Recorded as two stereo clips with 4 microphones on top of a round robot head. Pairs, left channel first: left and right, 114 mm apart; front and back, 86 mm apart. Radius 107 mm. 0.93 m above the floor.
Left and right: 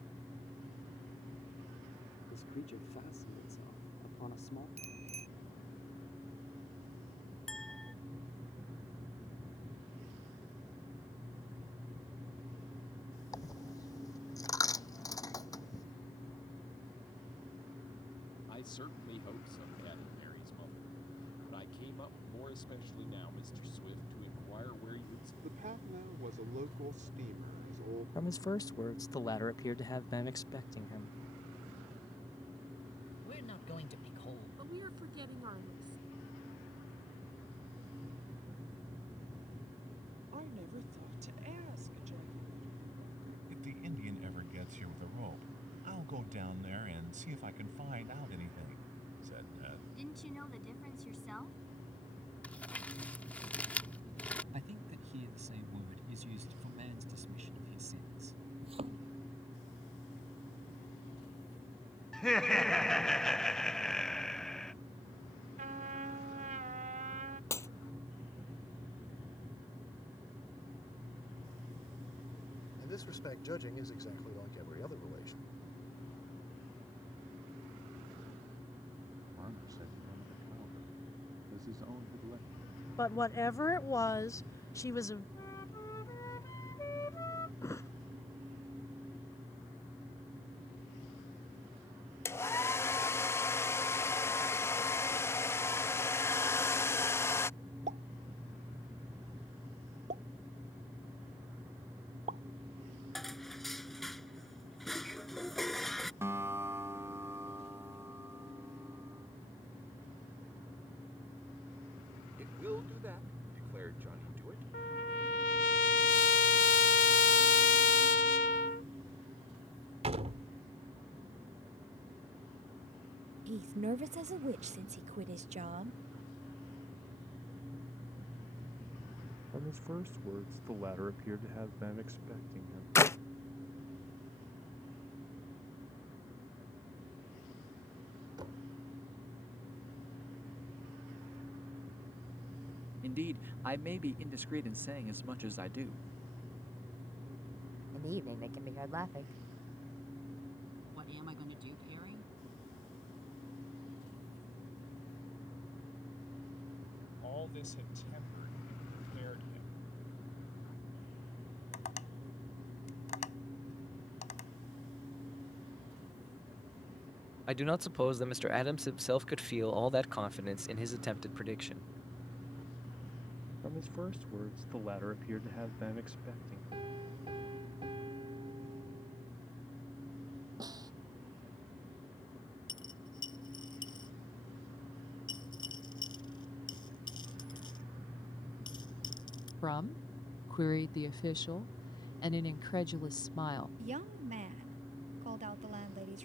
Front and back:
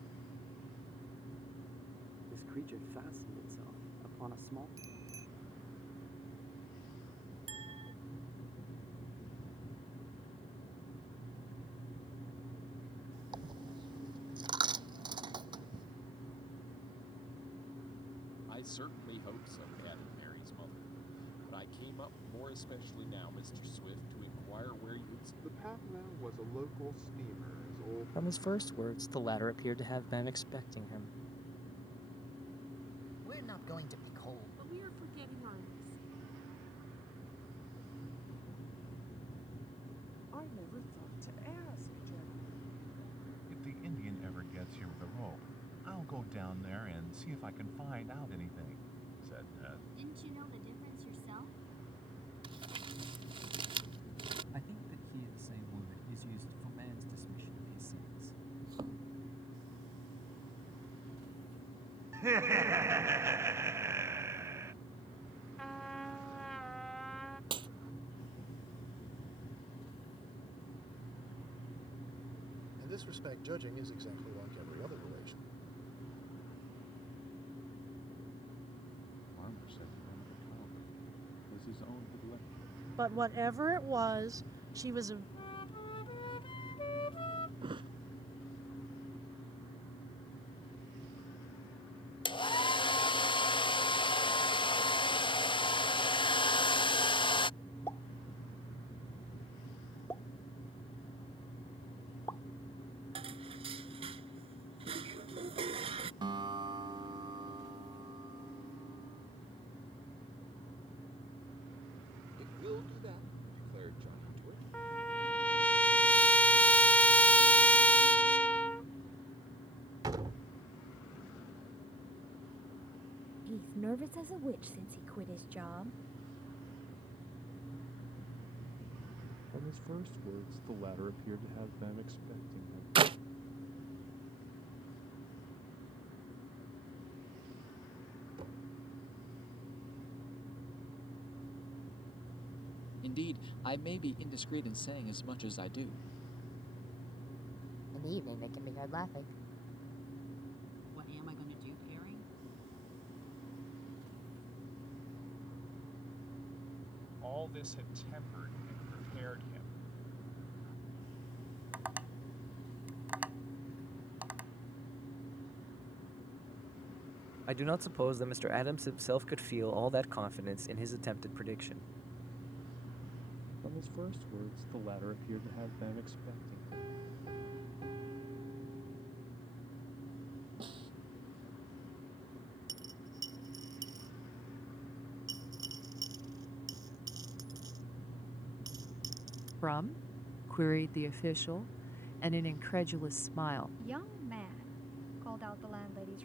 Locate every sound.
2.3 s a man speaking: 115° left
4.8 s a bicycle bell: 120° right
7.5 s a clink: 175° left
13.3 s a dropped coin: 150° left
18.5 s a man speaking: 35° left
25.4 s a man speaking: 100° right
28.1 s a man speaking: 35° left
33.2 s a man speaking: 50° left
34.6 s a woman speaking: 140° right
40.3 s a woman speaking: 65° right
43.5 s a man speaking: 100° right
50.0 s a woman speaking: straight behind
52.4 s crumpling: 170° left
54.5 s a man speaking: 110° right
58.6 s a thud: 125° right
62.1 s laughter: 170° left
65.6 s a trumpet: 90° right
67.5 s breaking glass: 155° left
72.8 s a man speaking: 150° left
79.4 s a man speaking: 25° right
83.0 s a woman speaking: 145° left
85.3 s a flute: 20° left
87.6 s a thud: 155° left
92.2 s a hair dryer: 20° left
97.9 s a pop: 70° right
103.2 s dishes clattering: straight behind
106.2 s a guitar: 155° right
112.4 s a man speaking: 165° right
114.7 s a trumpet: 75° left
120.0 s a door slam: 125° right
123.5 s a woman speaking: 105° right
129.5 s a man speaking: 160° right
132.9 s a clap: 160° left
138.4 s knocking: 145° right
143.0 s a man speaking: 15° right
147.9 s a woman speaking: 30° right
150.9 s a woman speaking: 140° right
157.2 s a man speaking: 100° left
161.7 s tapping: 110° left
167.5 s a man speaking: 175° right
173.6 s a man speaking: 170° right
176.7 s a piano: 135° right
180.6 s a snare drum: 145° right
182.7 s a dropped coin: 140° left
189.6 s a woman speaking: 55° left
193.8 s a woman speaking: 100° right